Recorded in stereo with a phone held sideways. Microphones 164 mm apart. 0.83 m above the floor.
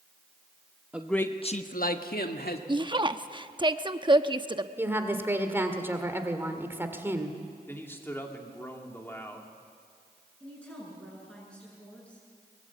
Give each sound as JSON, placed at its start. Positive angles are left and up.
{"t": 0.9, "sound": "a man speaking", "side_deg": -10, "distance_m": 1.0}
{"t": 2.7, "sound": "a woman speaking", "side_deg": -30, "distance_m": 0.9}
{"t": 4.8, "sound": "a woman speaking", "side_deg": -15, "distance_m": 2.0}
{"t": 7.7, "sound": "a man speaking", "side_deg": 15, "distance_m": 2.5}
{"t": 10.4, "sound": "a woman speaking", "side_deg": 5, "distance_m": 9.0}